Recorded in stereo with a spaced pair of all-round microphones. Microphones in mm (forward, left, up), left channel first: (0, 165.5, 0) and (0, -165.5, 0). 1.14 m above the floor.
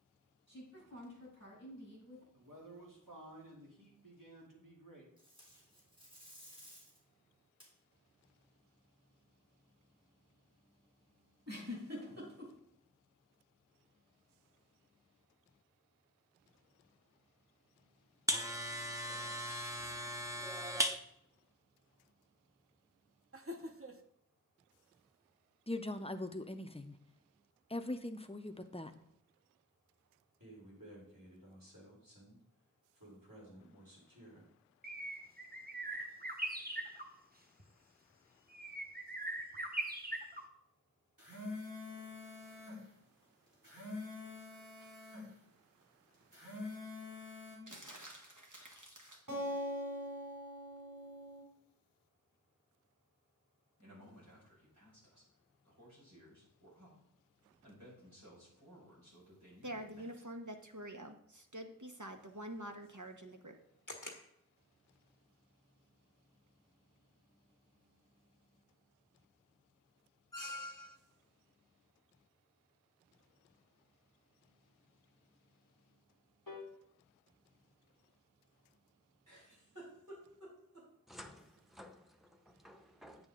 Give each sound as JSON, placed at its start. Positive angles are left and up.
{"t": 0.5, "sound": "a woman speaking", "side_deg": -55, "distance_m": 6.0}
{"t": 2.3, "sound": "a man speaking", "side_deg": -70, "distance_m": 2.5}
{"t": 5.2, "sound": "tape being pulled", "side_deg": -15, "distance_m": 3.5}
{"t": 11.5, "sound": "a giggle", "side_deg": -50, "distance_m": 2.5}
{"t": 18.3, "sound": "a buzzer", "side_deg": -10, "distance_m": 0.6}
{"t": 23.3, "sound": "laughter", "side_deg": -40, "distance_m": 0.8}
{"t": 25.7, "sound": "a woman speaking", "side_deg": 20, "distance_m": 0.5}
{"t": 30.4, "sound": "a man speaking", "side_deg": -85, "distance_m": 4.0}
{"t": 34.8, "sound": "a bird", "side_deg": -30, "distance_m": 0.9}
{"t": 41.2, "sound": "a phone buzzing", "side_deg": -80, "distance_m": 3.0}
{"t": 47.7, "sound": "crumpling", "side_deg": -65, "distance_m": 1.5}
{"t": 49.3, "sound": "a guitar", "side_deg": -80, "distance_m": 5.5}
{"t": 53.8, "sound": "a man speaking", "side_deg": -55, "distance_m": 5.0}
{"t": 59.6, "sound": "a woman speaking", "side_deg": -60, "distance_m": 1.0}
{"t": 63.9, "sound": "a camera shutter", "side_deg": 65, "distance_m": 1.3}
{"t": 70.3, "sound": "a squeak", "side_deg": 70, "distance_m": 1.1}
{"t": 76.5, "sound": "a piano", "side_deg": 80, "distance_m": 1.1}
{"t": 79.3, "sound": "a giggle", "side_deg": -65, "distance_m": 3.5}
{"t": 81.1, "sound": "a cupboard door", "side_deg": 0, "distance_m": 0.6}